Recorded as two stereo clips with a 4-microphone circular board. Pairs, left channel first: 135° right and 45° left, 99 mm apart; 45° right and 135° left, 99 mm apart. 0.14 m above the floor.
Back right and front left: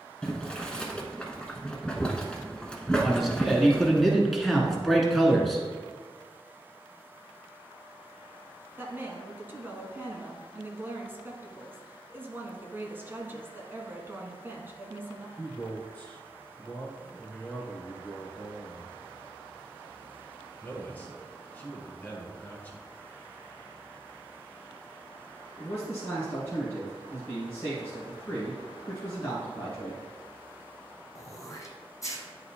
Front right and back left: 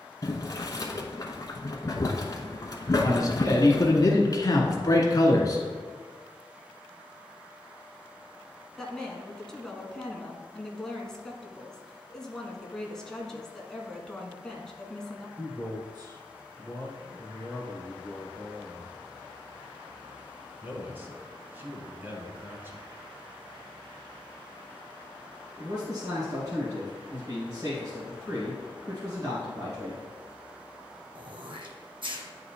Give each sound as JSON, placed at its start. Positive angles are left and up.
{"t": 0.2, "sound": "boiling", "azimuth_deg": -60, "distance_m": 1.0}
{"t": 3.0, "sound": "a man speaking", "azimuth_deg": -45, "distance_m": 1.4}
{"t": 8.8, "sound": "a woman speaking", "azimuth_deg": 30, "distance_m": 1.1}
{"t": 15.4, "sound": "a man speaking", "azimuth_deg": 155, "distance_m": 1.8}
{"t": 20.6, "sound": "a man speaking", "azimuth_deg": 175, "distance_m": 1.3}
{"t": 25.6, "sound": "a man speaking", "azimuth_deg": 165, "distance_m": 1.9}
{"t": 31.1, "sound": "throat clearing", "azimuth_deg": 170, "distance_m": 1.1}